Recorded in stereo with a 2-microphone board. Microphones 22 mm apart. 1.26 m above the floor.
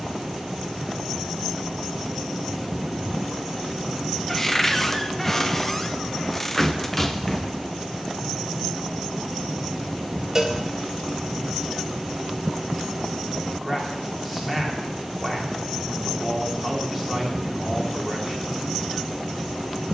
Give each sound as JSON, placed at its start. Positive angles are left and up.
{"t": 4.3, "sound": "a cupboard door", "side_deg": 15, "distance_m": 0.8}
{"t": 10.3, "sound": "a cowbell", "side_deg": -30, "distance_m": 1.1}
{"t": 13.6, "sound": "a man speaking", "side_deg": 0, "distance_m": 3.0}